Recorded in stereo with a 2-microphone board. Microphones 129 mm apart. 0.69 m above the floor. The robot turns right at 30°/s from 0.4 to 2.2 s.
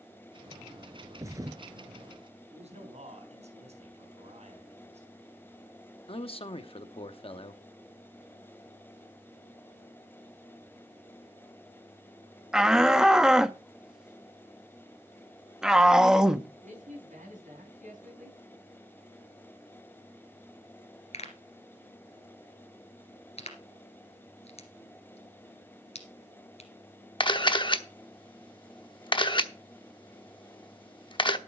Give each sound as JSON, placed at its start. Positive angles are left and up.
{"t": 1.1, "sound": "a thud", "side_deg": -25, "distance_m": 0.8}
{"t": 2.5, "sound": "a man speaking", "side_deg": -60, "distance_m": 4.5}
{"t": 6.1, "sound": "a man speaking", "side_deg": 45, "distance_m": 0.9}
{"t": 12.5, "sound": "a shout", "side_deg": -5, "distance_m": 0.6}
{"t": 16.6, "sound": "a man speaking", "side_deg": -80, "distance_m": 6.5}
{"t": 21.1, "sound": "a pop", "side_deg": 55, "distance_m": 2.0}
{"t": 27.2, "sound": "a camera shutter", "side_deg": 40, "distance_m": 0.8}